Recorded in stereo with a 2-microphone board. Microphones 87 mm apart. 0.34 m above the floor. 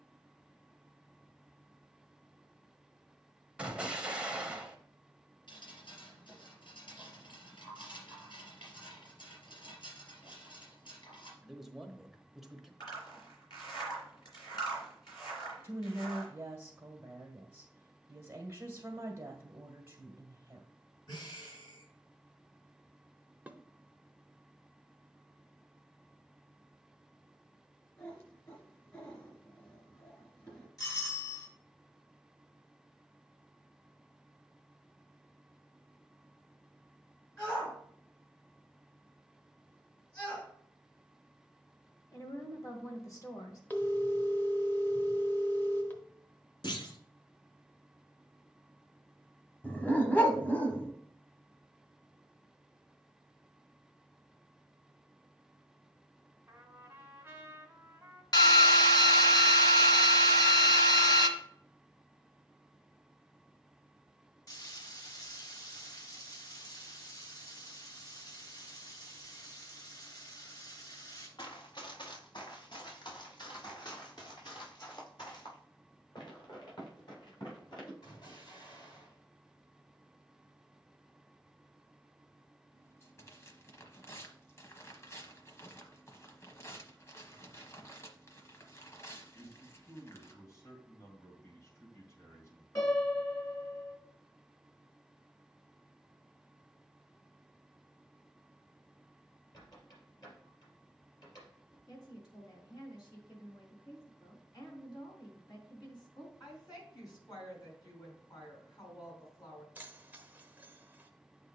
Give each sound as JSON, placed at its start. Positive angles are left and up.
{"t": 3.6, "sound": "an explosion", "side_deg": -15, "distance_m": 0.8}
{"t": 5.5, "sound": "dripping", "side_deg": 65, "distance_m": 3.5}
{"t": 11.4, "sound": "a man speaking", "side_deg": -5, "distance_m": 1.0}
{"t": 12.8, "sound": "a zipper", "side_deg": 55, "distance_m": 4.0}
{"t": 15.6, "sound": "a woman speaking", "side_deg": -30, "distance_m": 1.7}
{"t": 21.1, "sound": "breathing", "side_deg": 55, "distance_m": 4.0}
{"t": 23.5, "sound": "dishes clattering", "side_deg": -20, "distance_m": 0.6}
{"t": 28.0, "sound": "a cat meowing", "side_deg": 30, "distance_m": 2.5}
{"t": 30.8, "sound": "a doorbell", "side_deg": 40, "distance_m": 3.5}
{"t": 37.4, "sound": "a shout", "side_deg": 40, "distance_m": 4.5}
{"t": 42.1, "sound": "a woman speaking", "side_deg": 40, "distance_m": 1.4}
{"t": 43.7, "sound": "a phone ringing", "side_deg": 25, "distance_m": 0.9}
{"t": 46.6, "sound": "a clunk", "side_deg": 65, "distance_m": 1.2}
{"t": 49.6, "sound": "a dog barking", "side_deg": 20, "distance_m": 0.9}
{"t": 56.5, "sound": "a trumpet", "side_deg": -25, "distance_m": 1.3}
{"t": 58.3, "sound": "a drill", "side_deg": 50, "distance_m": 0.8}
{"t": 64.5, "sound": "frying", "side_deg": 45, "distance_m": 1.9}
{"t": 71.4, "sound": "running footsteps", "side_deg": 60, "distance_m": 1.2}
{"t": 78.0, "sound": "an explosion", "side_deg": 55, "distance_m": 3.0}
{"t": 82.7, "sound": "tearing paper", "side_deg": 35, "distance_m": 0.9}
{"t": 89.3, "sound": "a man speaking", "side_deg": 35, "distance_m": 2.0}
{"t": 92.8, "sound": "a piano", "side_deg": 35, "distance_m": 3.0}
{"t": 99.5, "sound": "a squeak", "side_deg": 45, "distance_m": 3.5}
{"t": 101.9, "sound": "a woman speaking", "side_deg": 50, "distance_m": 3.0}
{"t": 106.4, "sound": "a woman speaking", "side_deg": 45, "distance_m": 3.0}
{"t": 109.8, "sound": "keys jangling", "side_deg": -20, "distance_m": 0.6}